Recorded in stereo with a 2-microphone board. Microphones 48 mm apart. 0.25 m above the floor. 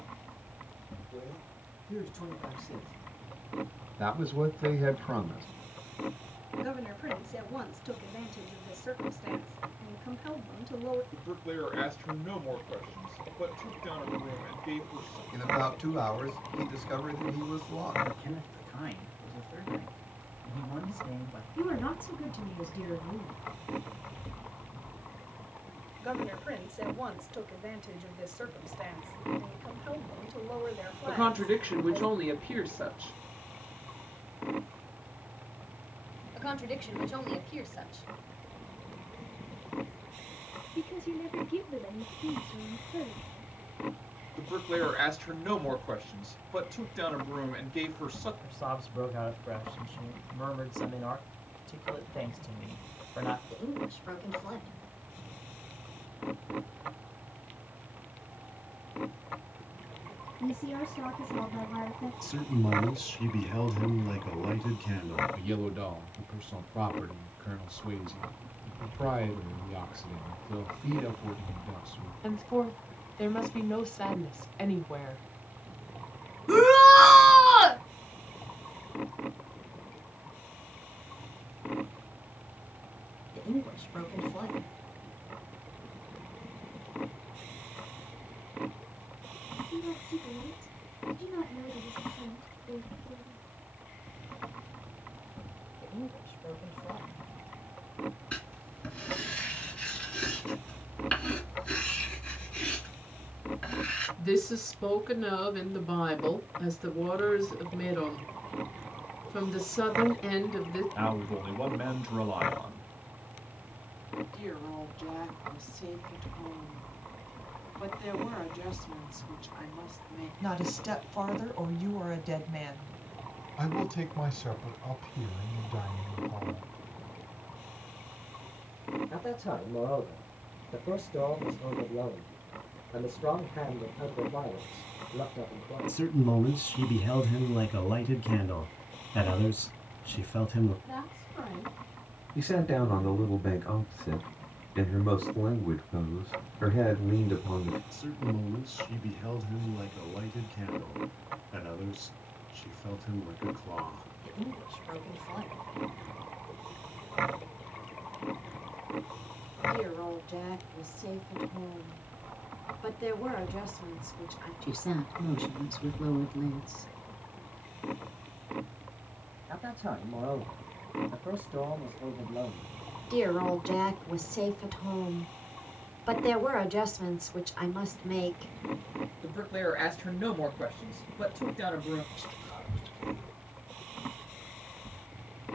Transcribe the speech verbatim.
Well, here's twenty-five cents. That was what they had promised. Governor Prince at once took advantage of this circumstance and compelled them to lower... The bricklayer asked her no more questions, but took down a broom and gave her some... In about two hours, he discovered that he was lost. Kenneth the Kind was a third knight, and he won his name by... You are not so good to me as dear Lou. Governor Prince at once took advantage of this circumstance and compelled them to lower their flags. A contradiction which only appears such. A contradiction which only appears such. Because you never give the men the peace or encouragement. The bricklayer asked her no more questions, but took down a broom and gave her such... Her sobs broke out afresh, and she murmured some inarticulate thanks to me for not... The English broke and fled. You see, our stock is held by Martha. Certain moments she beheld him like a lighted candle. A yellow doll, the personal property of Colonel Swayze, the proprietor of the Occidental, fell feet upward in the dust. Henceforth, there must be no sadness anywhere. The English broke and fled. Do not see the light. Do not know there is a hunt or a The English broke and fled. This is spoken of in the Bible as the waters of Merom. From the southern end of this... Now we've only one man to rely on. Dear old Jack was safe at home. But there were adjustments which I must make. Not a step farther, or you are a dead man. I will take my supper up here in the dining hall. At that time, moreover, the first door was opened alone, and the strong hand of Edward Violence looked up and closed. At certain moments she beheld him like a lighted candle. At others, she felt him... That's right. He sat down on the little bank opposite. In her most languid pose, her head leaned upon the... At certain moments she beheld him like a lighted candle. At others, she felt him like a claw. The English broke and fled. Dear old Jack was safe at home, but there were adjustments which I... She sat motionless with lowered lids. At that time, moreover, the first door was opened alone. Dear old Jack was safe at home, but there were adjustments which I must make. The bricklayer asked her no more questions, but took down a broom.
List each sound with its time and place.
1.1 s a man speaking: 30° left (ahead or behind), 4.5 m; by 2.9 s 20° left (ahead or behind), 3.5 m
4.0 s a man speaking: 30° right (ahead or behind), 1.1 m
6.6 s a woman speaking: 5° left (ahead or behind), 2.5 m
11.1 s a man speaking: 20° left (ahead or behind), 4 m
15.3 s a man speaking: centre (ahead or behind), 1.4 m
18.0 s a man speaking: 30° left (ahead or behind), 3 m
21.6 s a woman speaking: 45° left (ahead or behind), 2.5 m
26.0 s a woman speaking: 20° right (ahead or behind), 1.0 m
31.1 s a woman speaking: 10° right (ahead or behind), 1.5 m
36.4 s a woman speaking: 5° left (ahead or behind), 1.2 m
40.8 s a woman speaking: 35° left (ahead or behind), 4.5 m
44.4 s a man speaking: 5° left (ahead or behind), 2 m
48.4 s a man speaking: 5° left (ahead or behind), 1.0 m
53.5 s a woman speaking: 20° left (ahead or behind), 3 m
60.4 s a woman speaking: 50° left (ahead or behind), 2 m
62.2 s a man speaking: 5° right (ahead or behind), 1.6 m
65.3 s a man speaking: 20° right (ahead or behind), 1.2 m
72.2 s a woman speaking: 15° left (ahead or behind), 0.9 m
76.5 s a shout: centre (ahead or behind), 2 m
83.3 s a woman speaking: 25° left (ahead or behind), 1.9 m
89.7 s a woman speaking: 25° left (ahead or behind), 3 m
95.8 s a woman speaking: 50° left (ahead or behind), 4.5 m
98.3 s writing: 25° left (ahead or behind), 2.5 m
104.2 s a woman speaking: 5° left (ahead or behind), 2.5 m
111.0 s a man speaking: 20° right (ahead or behind), 1.4 m
114.3 s a woman speaking: 15° left (ahead or behind), 2.5 m
120.4 s a woman speaking: 5° right (ahead or behind), 1.1 m
123.6 s a man speaking: 15° left (ahead or behind), 1.1 m
129.1 s a man speaking: 35° left (ahead or behind), 3.5 m
135.9 s a man speaking: 45° left (ahead or behind), 1.8 m
140.8 s a woman speaking: 25° left (ahead or behind), 2.0 m
142.3 s a man speaking: 30° left (ahead or behind), 1.5 m
147.9 s a man speaking: 5° left (ahead or behind), 1.9 m
154.2 s a woman speaking: 15° right (ahead or behind), 1.4 m
159.7 s a woman speaking: 35° left (ahead or behind), 3 m
164.6 s a woman speaking: 25° left (ahead or behind), 2 m
169.5 s a man speaking: 35° right (ahead or behind), 1.2 m
173.1 s a woman speaking: 15° left (ahead or behind), 1.0 m
179.2 s a man speaking: 25° left (ahead or behind), 4.5 m
182.1 s whispering: 5° right (ahead or behind), 1.6 m